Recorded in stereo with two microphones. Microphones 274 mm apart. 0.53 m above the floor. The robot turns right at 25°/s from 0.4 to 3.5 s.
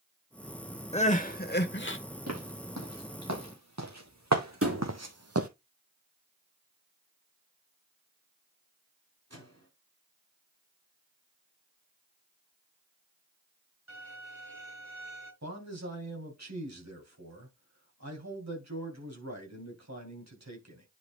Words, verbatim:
Fond as I am of cheese, therefore, I hold that George was right in declining to take any.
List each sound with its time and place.
0.9 s crying: 25° left (ahead or behind), 1.0 m; by 2.0 s 50° left (ahead or behind), 1.0 m
2.3 s footsteps: 65° right (ahead or behind), 4.5 m; by 5.5 s 55° right (ahead or behind), 0.9 m
4.6 s a thud: 60° right (ahead or behind), 3 m
9.3 s a microwave: 65° right (ahead or behind), 4 m
13.9 s a violin: 80° right, 6.5 m
15.4 s a man speaking: 75° right (ahead or behind), 3 m